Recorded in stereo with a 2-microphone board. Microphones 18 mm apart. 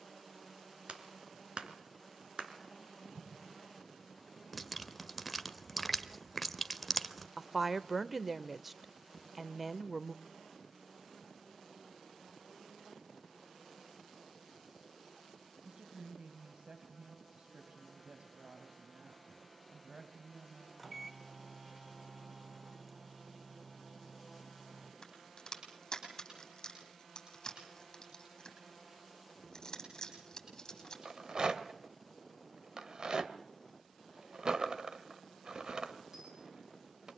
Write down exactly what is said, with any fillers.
A fire burned in their midst, and men were moved. Thank you for reading the secondhand description of Desperado from Master and directing me on my path.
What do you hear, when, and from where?
0.9 s a clap: 70° right (ahead or behind), 3.5 m
3.1 s an explosion: 30° left (ahead or behind), 4 m
4.5 s dripping: 5° left (ahead or behind), 1.1 m
7.4 s a woman speaking: 10° right (ahead or behind), 1.0 m
9.1 s a thud: 20° right (ahead or behind), 7 m
15.7 s a woman speaking: 65° right (ahead or behind), 3 m
20.8 s a microwave: 10° right (ahead or behind), 0.9 m
25.0 s a crack: 40° left (ahead or behind), 8.5 m
31.1 s a rattle: 40° right (ahead or behind), 1.9 m
36.1 s a dropped coin: 35° right (ahead or behind), 8 m